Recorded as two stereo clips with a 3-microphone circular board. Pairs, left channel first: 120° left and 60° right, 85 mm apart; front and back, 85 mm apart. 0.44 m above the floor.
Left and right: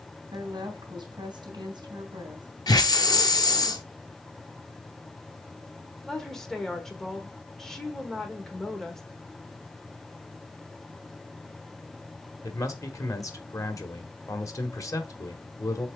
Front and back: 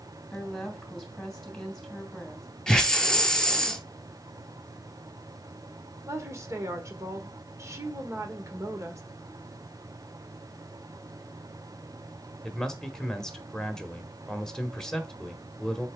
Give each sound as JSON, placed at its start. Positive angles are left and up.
{"t": 0.3, "sound": "a woman speaking", "azimuth_deg": -80, "distance_m": 3.0}
{"t": 2.7, "sound": "a hiss", "azimuth_deg": 80, "distance_m": 1.2}
{"t": 6.1, "sound": "a woman speaking", "azimuth_deg": -160, "distance_m": 1.4}
{"t": 12.4, "sound": "a man speaking", "azimuth_deg": 80, "distance_m": 1.3}